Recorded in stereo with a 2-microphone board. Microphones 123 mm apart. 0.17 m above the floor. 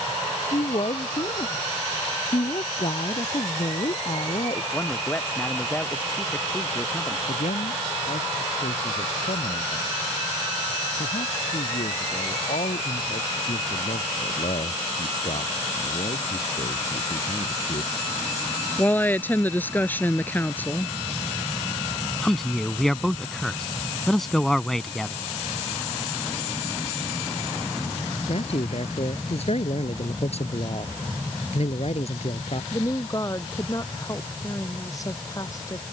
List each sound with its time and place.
0.5 s a woman speaking: 50° left (ahead or behind)
4.7 s a man speaking: 15° left (ahead or behind)
7.3 s a man speaking: 85° left
14.2 s a man speaking: 60° left (ahead or behind)
18.8 s a woman speaking: 15° left (ahead or behind)
22.2 s a man speaking: 5° left (ahead or behind)
28.3 s a man speaking: 60° left (ahead or behind)
32.7 s a woman speaking: 25° left (ahead or behind)